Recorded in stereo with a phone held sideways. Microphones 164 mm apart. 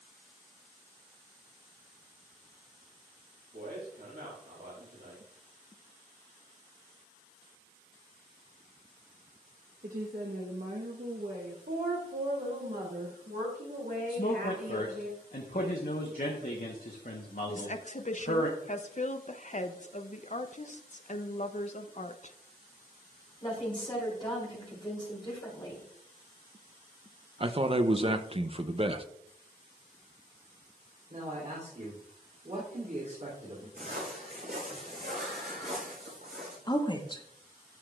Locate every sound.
3.5 s a man speaking: 80° right, 4 m
9.8 s a woman speaking: 60° right (ahead or behind), 1.0 m
11.7 s a woman speaking: 85° right, 2.5 m
14.1 s a man speaking: 60° left (ahead or behind), 1.0 m
17.5 s a woman speaking: 50° left (ahead or behind), 0.5 m
23.4 s a woman speaking: 30° left (ahead or behind), 3 m
27.4 s a man speaking: 35° right (ahead or behind), 0.6 m
31.1 s a man speaking: 55° right (ahead or behind), 2.5 m
33.8 s footsteps: 70° right (ahead or behind), 3.5 m; by 36.6 s 80° right, 5 m
36.7 s a woman speaking: 30° left (ahead or behind), 0.9 m